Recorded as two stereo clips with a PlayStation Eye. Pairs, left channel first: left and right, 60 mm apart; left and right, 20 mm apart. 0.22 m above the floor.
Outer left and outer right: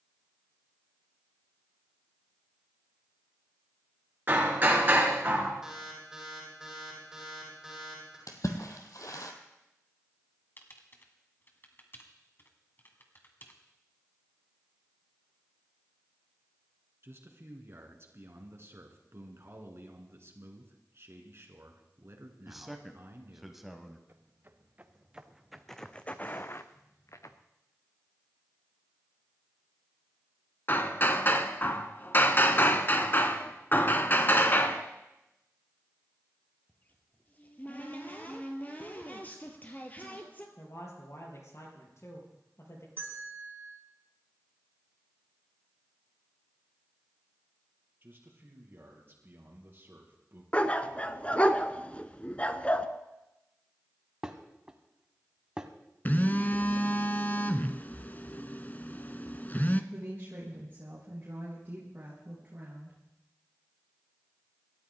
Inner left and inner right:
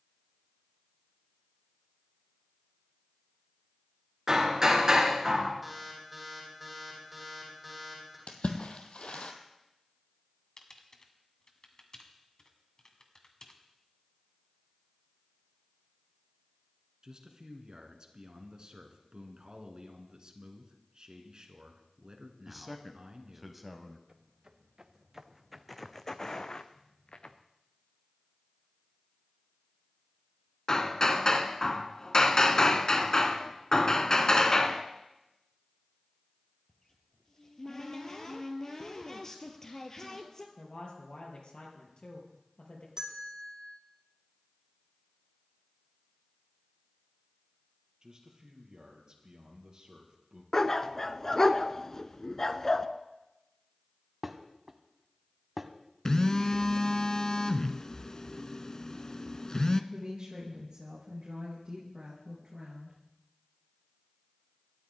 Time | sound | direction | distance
4.3 | hammering | 35° right (ahead or behind) | 3 m
5.6 | an alarm | 5° right (ahead or behind) | 8.5 m
8.3 | a splash | 75° left (ahead or behind) | 1.6 m
10.6 | typing on a keyboard | 40° left (ahead or behind) | 1.7 m
17.0 | a man speaking | 50° right (ahead or behind) | 2.5 m
22.5 | a man speaking | 5° right (ahead or behind) | 1.0 m
24.1 | footsteps | 40° right (ahead or behind) | 1.5 m
30.7 | hammering | 35° left (ahead or behind) | 1.0 m
36.7 | a cupboard door | 30° left (ahead or behind) | 1.7 m
40.6 | a man speaking | 65° left (ahead or behind) | 4.5 m
43.0 | a bell | 35° right (ahead or behind) | 7 m
48.0 | a man speaking | 40° right (ahead or behind) | 4.5 m
50.5 | a dog barking | 25° left (ahead or behind) | 0.8 m
54.2 | dishes clattering | 15° right (ahead or behind) | 1.0 m
56.0 | a phone buzzing | 35° left (ahead or behind) | 0.7 m
59.9 | a woman speaking | 35° right (ahead or behind) | 4 m